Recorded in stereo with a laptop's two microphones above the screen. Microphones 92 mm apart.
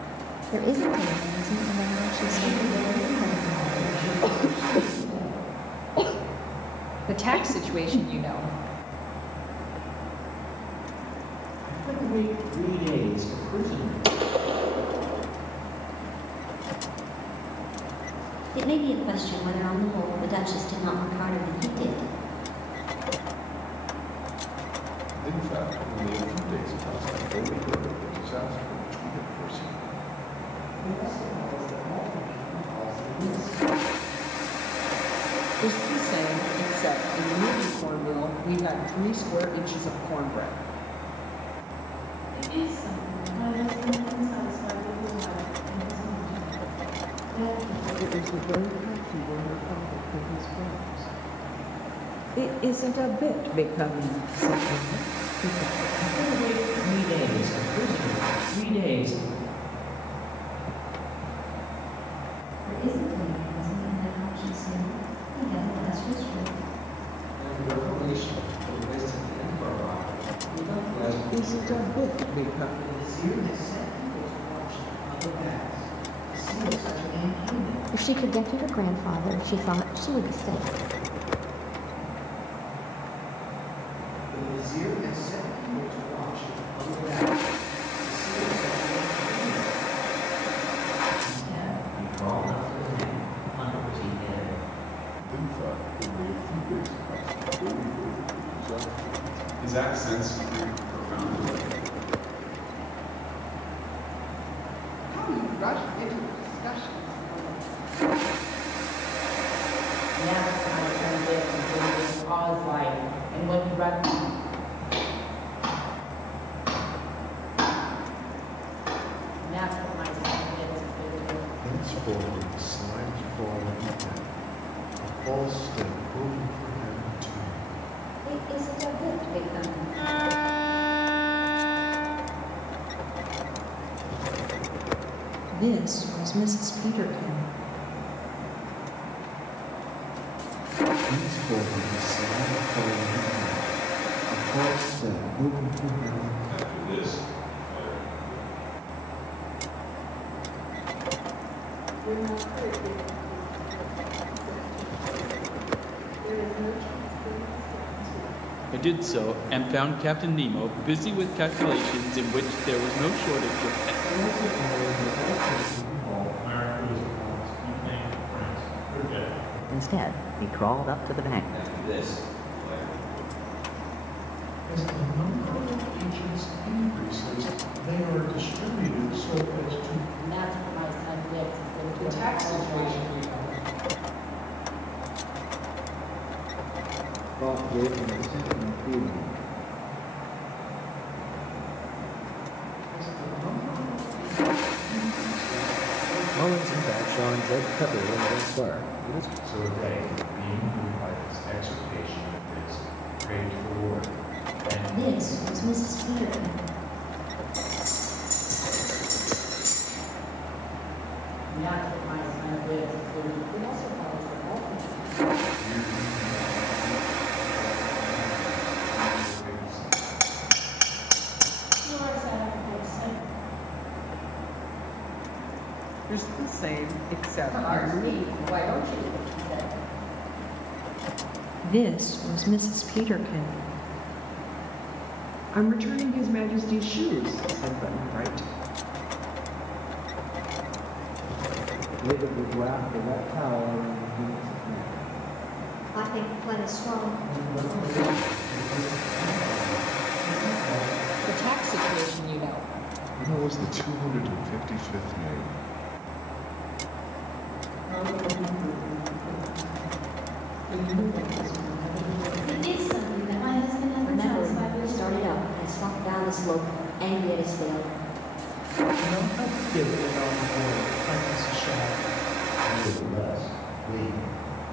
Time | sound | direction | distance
0.5 | a woman speaking | 40° right (ahead or behind) | 0.6 m
2.3 | a woman speaking | 10° right (ahead or behind) | 4 m
4.2 | a cough | 55° left (ahead or behind) | 0.5 m
7.1 | a woman speaking | 10° right (ahead or behind) | 0.9 m
11.6 | a man speaking | 25° left (ahead or behind) | 2.0 m
14.1 | a gunshot | 75° right (ahead or behind) | 0.6 m
18.6 | a woman speaking | 80° left | 1.8 m
25.1 | a man speaking | 10° left (ahead or behind) | 1.0 m
30.8 | a man speaking | centre (ahead or behind) | 4.5 m
35.6 | a woman speaking | 60° left (ahead or behind) | 0.9 m
42.3 | a woman speaking | 15° right (ahead or behind) | 3 m
48.0 | a woman speaking | 50° left (ahead or behind) | 0.6 m
52.4 | a woman speaking | 20° left (ahead or behind) | 0.9 m
56.0 | a man speaking | 20° left (ahead or behind) | 1.6 m
62.6 | a woman speaking | 30° left (ahead or behind) | 5 m
67.4 | a man speaking | 35° left (ahead or behind) | 4 m
71.0 | a woman speaking | 40° left (ahead or behind) | 0.9 m
72.8 | a man speaking | 55° left (ahead or behind) | 5 m
77.9 | a woman speaking | 40° left (ahead or behind) | 0.5 m
84.3 | a man speaking | 15° left (ahead or behind) | 2 m
91.2 | a man speaking | 10° left (ahead or behind) | 4.5 m
95.2 | a man speaking | 30° right (ahead or behind) | 1.0 m
99.6 | a man speaking | 5° left (ahead or behind) | 2.5 m
105.1 | a woman speaking | 65° left (ahead or behind) | 1.9 m
110.2 | a woman speaking | 5° left (ahead or behind) | 3.5 m
114.0 | a clap | 20° right (ahead or behind) | 3 m
119.4 | a woman speaking | 5° right (ahead or behind) | 2 m
121.6 | a man speaking | 15° right (ahead or behind) | 1.5 m
128.2 | a woman speaking | 5° right (ahead or behind) | 2.5 m
130.0 | a violin | 45° left (ahead or behind) | 0.7 m
135.5 | a woman speaking | 45° right (ahead or behind) | 0.9 m
141.1 | a man speaking | 55° right (ahead or behind) | 1.3 m
146.5 | a man speaking | centre (ahead or behind) | 4.5 m
152.0 | a woman speaking | 70° right (ahead or behind) | 3 m
158.7 | a man speaking | 5° right (ahead or behind) | 0.7 m
164.0 | a man speaking | 20° left (ahead or behind) | 5.5 m
166.3 | a man speaking | 55° left (ahead or behind) | 5 m
169.7 | a man speaking | 25° left (ahead or behind) | 0.5 m
171.5 | a man speaking | 30° right (ahead or behind) | 2.5 m
174.7 | a man speaking | 85° left | 2.5 m
180.2 | a woman speaking | 75° right (ahead or behind) | 2.5 m
182.0 | a woman speaking | 40° right (ahead or behind) | 2.5 m
187.2 | a man speaking | 20° left (ahead or behind) | 1.1 m
192.9 | a man speaking | 15° right (ahead or behind) | 2.5 m
196.3 | a man speaking | 30° left (ahead or behind) | 0.6 m
199.4 | a man speaking | 20° left (ahead or behind) | 2 m
204.9 | a woman speaking | 40° right (ahead or behind) | 2 m
207.5 | cutlery clinking | 25° left (ahead or behind) | 3 m
211.5 | a woman speaking | 45° left (ahead or behind) | 5.5 m
213.5 | a man speaking | 65° right (ahead or behind) | 3 m
215.6 | a man speaking | 25° left (ahead or behind) | 3.5 m
219.9 | hammering | 30° right (ahead or behind) | 1.0 m
221.8 | a woman speaking | 70° right (ahead or behind) | 1.8 m
226.1 | a woman speaking | 20° left (ahead or behind) | 0.6 m
227.5 | a woman speaking | 30° right (ahead or behind) | 1.8 m
231.6 | a woman speaking | 15° left (ahead or behind) | 0.7 m
235.5 | a woman speaking | 10° right (ahead or behind) | 0.9 m
242.0 | a man speaking | 50° right (ahead or behind) | 1.0 m
245.9 | a woman speaking | 40° left (ahead or behind) | 1.3 m
247.3 | a man speaking | 45° right (ahead or behind) | 3 m
251.3 | a woman speaking | 75° right (ahead or behind) | 0.7 m
253.2 | a man speaking | 5° right (ahead or behind) | 1.0 m
257.9 | a woman speaking | 40° right (ahead or behind) | 1.8 m
262.4 | a woman speaking | 55° left (ahead or behind) | 2.5 m
264.1 | a woman speaking | 50° left (ahead or behind) | 1.7 m
269.0 | a woman speaking | centre (ahead or behind) | 1.7 m
272.6 | a man speaking | 40° left (ahead or behind) | 2 m